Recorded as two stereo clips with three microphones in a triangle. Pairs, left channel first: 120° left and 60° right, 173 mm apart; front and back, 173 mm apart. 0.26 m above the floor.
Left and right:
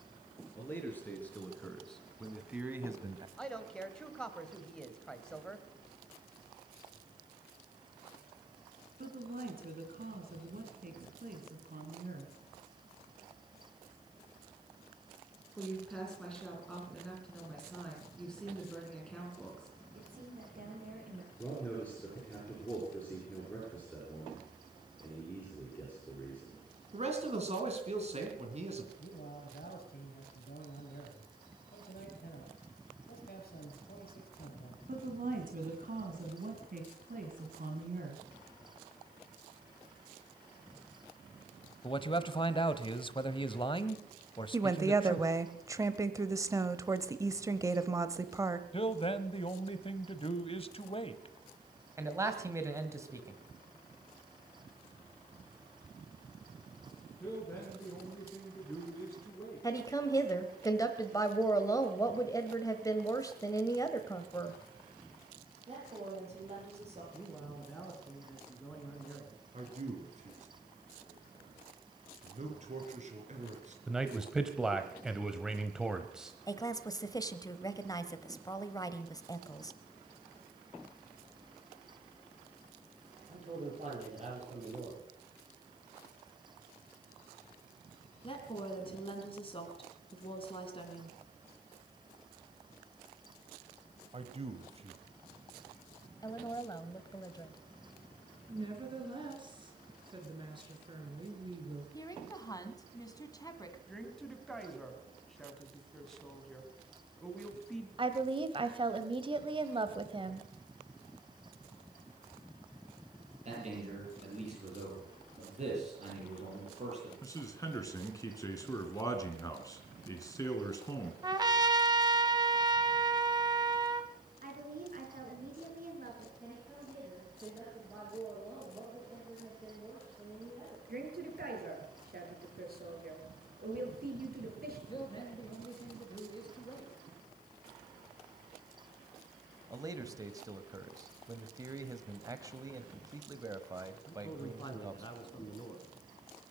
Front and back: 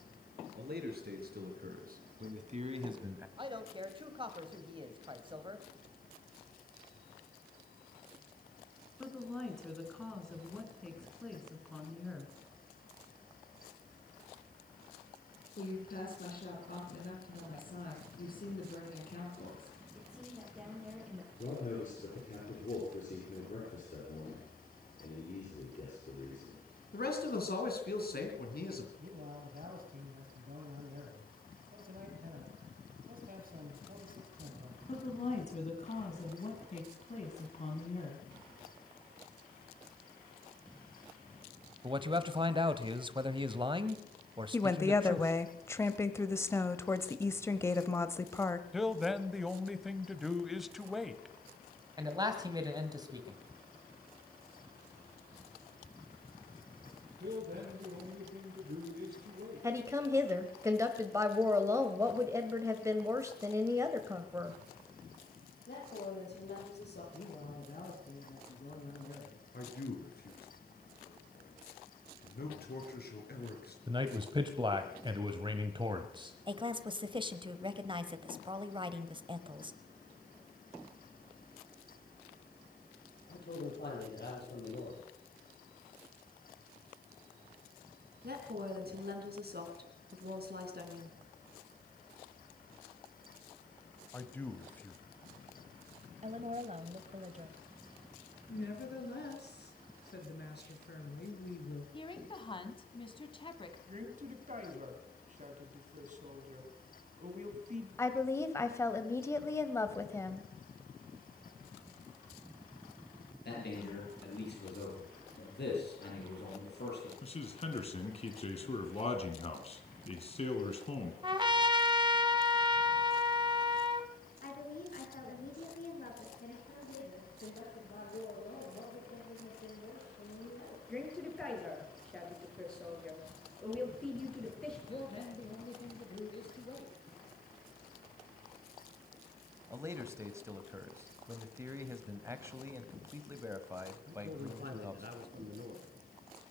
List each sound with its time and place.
0.6 s a man speaking: 160° right, 4.5 m; by 3.3 s 105° right, 1.3 m
3.4 s a man speaking: 160° right, 1.6 m
9.0 s a woman speaking: 85° right, 3.5 m
15.6 s a woman speaking: 35° left, 7.5 m
19.9 s a woman speaking: 95° right, 6 m
21.4 s a man speaking: 40° left, 5.5 m
26.9 s a man speaking: 15° right, 3.5 m
29.0 s a man speaking: 145° left, 5.5 m
34.9 s a woman speaking: 40° right, 2.5 m
41.8 s a man speaking: 150° left, 1.0 m
44.5 s a woman speaking: 40° right, 0.9 m
48.7 s a man speaking: 90° left, 1.1 m
52.0 s a man speaking: 125° right, 1.8 m
57.2 s a man speaking: 160° right, 4 m
59.6 s a woman speaking: 145° left, 1.2 m
65.7 s a woman speaking: 10° right, 8.5 m
67.1 s a man speaking: 30° left, 3 m
69.5 s a man speaking: 15° right, 4 m
73.9 s a man speaking: 145° right, 1.0 m
76.5 s a woman speaking: 165° left, 1.2 m
83.3 s a man speaking: 15° right, 7.5 m
88.2 s a woman speaking: 175° left, 3.5 m
94.1 s a man speaking: 70° right, 1.2 m
96.2 s a woman speaking: 175° left, 1.1 m
98.5 s a woman speaking: straight ahead, 4 m
101.9 s a woman speaking: 55° left, 1.8 m
103.9 s a woman speaking: 155° right, 2.5 m
108.0 s a woman speaking: 55° right, 1.2 m
113.5 s a man speaking: 10° right, 8 m
117.2 s a man speaking: 50° left, 2.5 m
121.2 s a trumpet: 125° right, 1.1 m
124.4 s a woman speaking: 30° right, 3.5 m
126.4 s a woman speaking: 20° left, 8 m
130.9 s a woman speaking: 85° right, 5.5 m
134.9 s a man speaking: 55° left, 4 m
139.7 s a man speaking: 115° right, 1.3 m
144.1 s a man speaking: straight behind, 3 m